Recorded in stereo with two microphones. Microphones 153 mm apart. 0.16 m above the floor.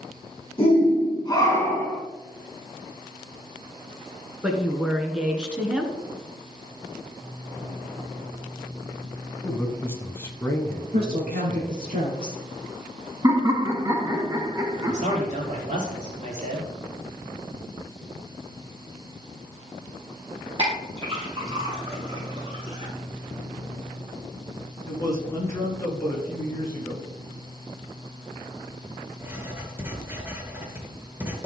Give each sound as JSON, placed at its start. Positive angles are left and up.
{"t": 0.6, "sound": "a shout", "side_deg": 40, "distance_m": 2.5}
{"t": 4.4, "sound": "a woman speaking", "side_deg": -5, "distance_m": 1.6}
{"t": 9.4, "sound": "a man speaking", "side_deg": 15, "distance_m": 1.1}
{"t": 10.9, "sound": "a woman speaking", "side_deg": -65, "distance_m": 2.5}
{"t": 13.2, "sound": "laughter", "side_deg": -25, "distance_m": 1.3}
{"t": 14.8, "sound": "a man speaking", "side_deg": -55, "distance_m": 3.0}
{"t": 20.6, "sound": "a clink", "side_deg": -35, "distance_m": 3.5}
{"t": 24.9, "sound": "a man speaking", "side_deg": 25, "distance_m": 2.5}
{"t": 29.2, "sound": "writing", "side_deg": -15, "distance_m": 2.5}